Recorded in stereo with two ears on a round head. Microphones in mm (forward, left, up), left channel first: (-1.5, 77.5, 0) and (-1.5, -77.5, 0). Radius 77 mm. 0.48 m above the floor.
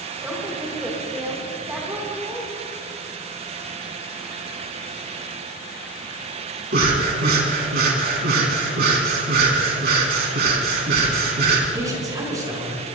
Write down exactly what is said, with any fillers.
Don't think you do it, Theo. That whole This is Alistair.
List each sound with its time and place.
0.2 s a woman speaking: 5° right (ahead or behind), 2.5 m
6.7 s breathing: 55° right (ahead or behind), 3.5 m
11.7 s a man speaking: 20° right (ahead or behind), 5.5 m